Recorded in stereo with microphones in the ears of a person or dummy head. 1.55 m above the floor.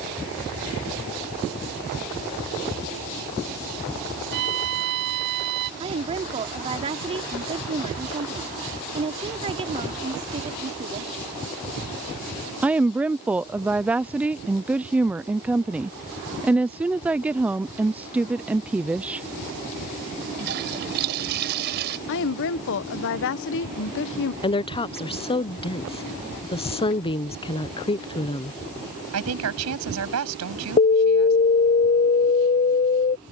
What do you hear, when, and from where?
4.3 s a violin: 55° right (ahead or behind)
5.8 s a woman speaking: 30° right (ahead or behind)
12.6 s a woman speaking: 5° right (ahead or behind)
20.4 s a toilet flushing: 55° right (ahead or behind)
22.1 s a woman speaking: 60° left (ahead or behind)
24.4 s a woman speaking: 25° left (ahead or behind)
29.1 s a woman speaking: 85° right
30.8 s an alarm: 35° left (ahead or behind)